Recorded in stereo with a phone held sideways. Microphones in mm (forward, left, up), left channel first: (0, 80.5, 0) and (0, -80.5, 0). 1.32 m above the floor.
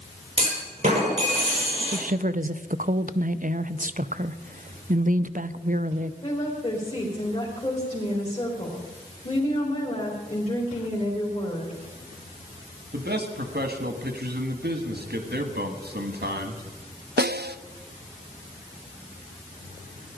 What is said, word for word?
She shivered as if the cold night air had struck her, and leaned back wearily. They left their seats and got close to me in a circle, leaning on my lap and drinking in every word. The best professional pitchers in the business get their bumps sometimes.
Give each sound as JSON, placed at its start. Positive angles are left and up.
{"t": 0.4, "sound": "a clunk", "side_deg": -45, "distance_m": 5.5}
{"t": 1.9, "sound": "a woman speaking", "side_deg": -55, "distance_m": 0.6}
{"t": 6.2, "sound": "a woman speaking", "side_deg": 40, "distance_m": 3.5}
{"t": 12.9, "sound": "a man speaking", "side_deg": -85, "distance_m": 1.7}
{"t": 17.2, "sound": "a snare drum", "side_deg": -85, "distance_m": 0.5}